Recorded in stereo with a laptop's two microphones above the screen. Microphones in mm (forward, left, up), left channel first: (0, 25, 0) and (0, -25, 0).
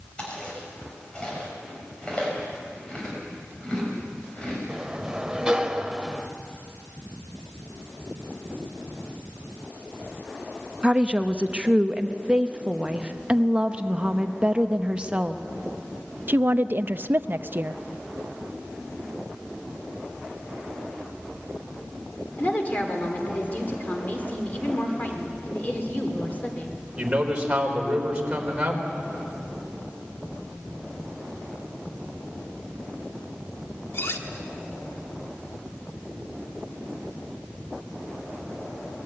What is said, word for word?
Khadija was a true and faithful wife and loved Muhammad better than herself. She wanted to enter Smith next year. Another terrible moment that is due to come may seem even more frightening, and it is you who are slipping. You notice how the river's coming up?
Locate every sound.
0.2 s chewing: 20° left (ahead or behind), 6.5 m
4.7 s a sliding door: 15° right (ahead or behind), 0.9 m
10.8 s a woman speaking: 25° right (ahead or behind), 0.9 m
16.3 s a woman speaking: 45° right (ahead or behind), 0.6 m
22.4 s a woman speaking: 35° left (ahead or behind), 2.5 m
27.0 s a man speaking: 20° right (ahead or behind), 4 m
33.9 s cutlery clinking: 55° left (ahead or behind), 1.0 m